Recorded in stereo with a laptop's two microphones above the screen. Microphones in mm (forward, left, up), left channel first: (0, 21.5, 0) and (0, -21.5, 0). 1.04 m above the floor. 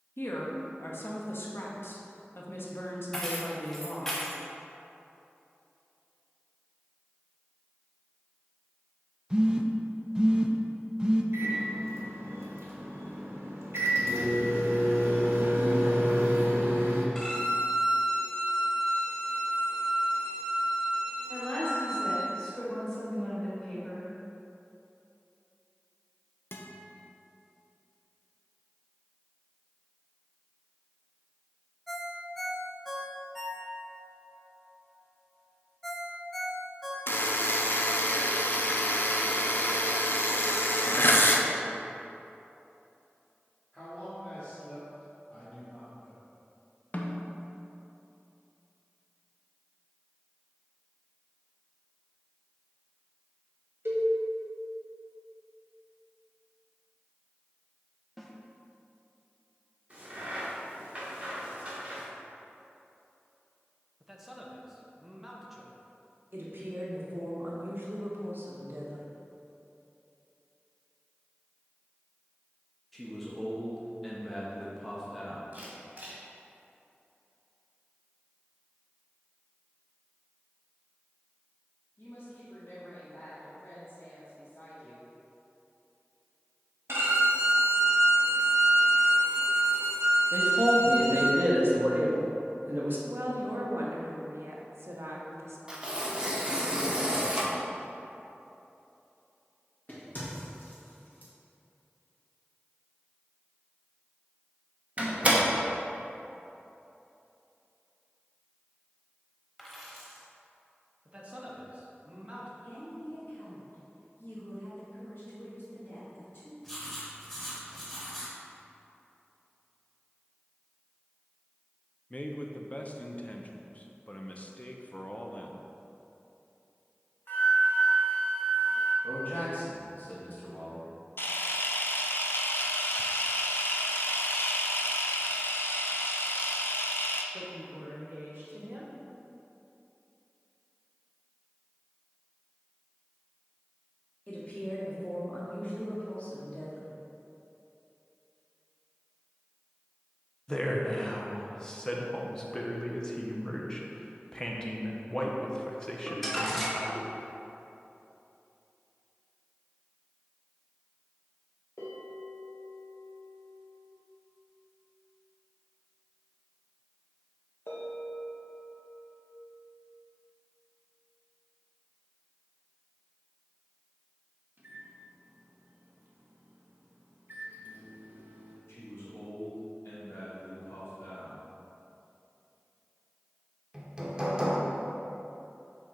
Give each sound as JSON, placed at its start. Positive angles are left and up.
{"t": 0.2, "sound": "a woman speaking", "side_deg": 65, "distance_m": 1.0}
{"t": 3.1, "sound": "keys jangling", "side_deg": 10, "distance_m": 1.4}
{"t": 9.3, "sound": "a phone buzzing", "side_deg": -20, "distance_m": 0.6}
{"t": 11.3, "sound": "a microwave", "side_deg": -75, "distance_m": 1.0}
{"t": 17.1, "sound": "a violin", "side_deg": 10, "distance_m": 1.7}
{"t": 21.3, "sound": "a woman speaking", "side_deg": 25, "distance_m": 2.0}
{"t": 26.5, "sound": "a guitar", "side_deg": 60, "distance_m": 0.6}
{"t": 31.9, "sound": "a ringtone", "side_deg": 5, "distance_m": 0.6}
{"t": 37.1, "sound": "a buzzer", "side_deg": 55, "distance_m": 0.5}
{"t": 43.7, "sound": "a man speaking", "side_deg": 15, "distance_m": 1.9}
{"t": 46.9, "sound": "a snare drum", "side_deg": 40, "distance_m": 0.7}
{"t": 53.9, "sound": "a cowbell", "side_deg": -65, "distance_m": 1.1}
{"t": 58.2, "sound": "a snare drum", "side_deg": 0, "distance_m": 0.6}
{"t": 59.9, "sound": "a crack", "side_deg": -30, "distance_m": 2.0}
{"t": 64.0, "sound": "a man speaking", "side_deg": -5, "distance_m": 1.2}
{"t": 66.3, "sound": "a woman speaking", "side_deg": -55, "distance_m": 1.2}
{"t": 72.9, "sound": "a man speaking", "side_deg": 5, "distance_m": 1.1}
{"t": 75.5, "sound": "a camera shutter", "side_deg": -40, "distance_m": 2.0}
{"t": 82.0, "sound": "a woman speaking", "side_deg": 70, "distance_m": 1.6}
{"t": 86.9, "sound": "a violin", "side_deg": -70, "distance_m": 1.7}
{"t": 90.3, "sound": "a man speaking", "side_deg": -55, "distance_m": 1.4}
{"t": 93.1, "sound": "a woman speaking", "side_deg": -80, "distance_m": 1.0}
{"t": 95.7, "sound": "tearing paper", "side_deg": -20, "distance_m": 1.0}
{"t": 99.9, "sound": "a crack", "side_deg": 45, "distance_m": 1.6}
{"t": 105.0, "sound": "a door slam", "side_deg": -35, "distance_m": 1.2}
{"t": 109.6, "sound": "a dropped coin", "side_deg": 0, "distance_m": 1.2}
{"t": 111.0, "sound": "a man speaking", "side_deg": -30, "distance_m": 1.6}
{"t": 112.6, "sound": "a woman speaking", "side_deg": 70, "distance_m": 1.9}
{"t": 116.6, "sound": "writing", "side_deg": 10, "distance_m": 1.7}
{"t": 122.1, "sound": "a man speaking", "side_deg": 35, "distance_m": 0.6}
{"t": 127.3, "sound": "a flute", "side_deg": 50, "distance_m": 1.0}
{"t": 129.0, "sound": "a man speaking", "side_deg": 40, "distance_m": 1.4}
{"t": 131.2, "sound": "a camera shutter", "side_deg": 55, "distance_m": 0.5}
{"t": 137.3, "sound": "a woman speaking", "side_deg": -50, "distance_m": 1.1}
{"t": 144.3, "sound": "a woman speaking", "side_deg": 30, "distance_m": 1.5}
{"t": 150.5, "sound": "a man speaking", "side_deg": 20, "distance_m": 0.7}
{"t": 156.1, "sound": "crumpling", "side_deg": 5, "distance_m": 0.8}
{"t": 161.8, "sound": "a bell", "side_deg": 80, "distance_m": 2.0}
{"t": 167.7, "sound": "a bell", "side_deg": 55, "distance_m": 1.3}
{"t": 174.6, "sound": "a microwave", "side_deg": -45, "distance_m": 0.9}
{"t": 178.7, "sound": "a man speaking", "side_deg": 85, "distance_m": 2.0}
{"t": 183.7, "sound": "hammering", "side_deg": -20, "distance_m": 1.1}